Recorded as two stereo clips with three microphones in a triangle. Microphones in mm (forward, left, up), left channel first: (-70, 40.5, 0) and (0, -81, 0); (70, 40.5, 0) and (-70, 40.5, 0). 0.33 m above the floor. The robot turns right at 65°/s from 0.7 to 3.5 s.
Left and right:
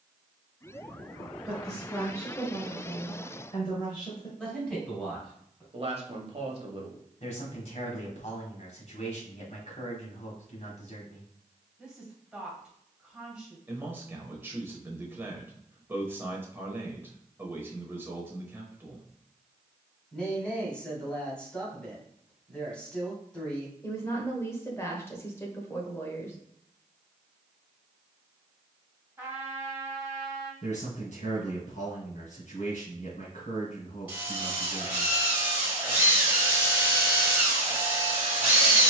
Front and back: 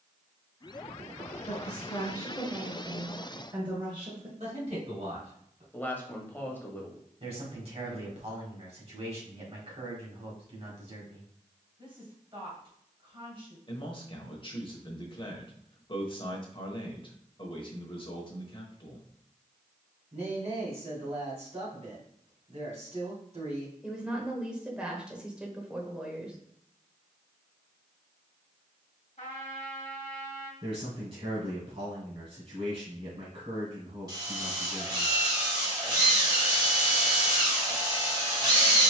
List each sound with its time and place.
1.5 s a woman speaking: 25° left, 1.1 m; by 4.3 s 155° left, 1.1 m
4.4 s a man speaking: 155° right, 2 m
5.7 s a woman speaking: 70° right, 1.1 m
7.2 s a man speaking: 145° left, 1.8 m
11.8 s a woman speaking: 140° right, 1.9 m
13.7 s a man speaking: 5° left, 1.0 m
20.1 s a man speaking: 160° right, 2.0 m
23.8 s a woman speaking: 110° left, 0.9 m
29.2 s a trumpet: 15° left, 1.4 m
30.6 s a man speaking: 140° left, 2.5 m
34.1 s a drill: 135° right, 2 m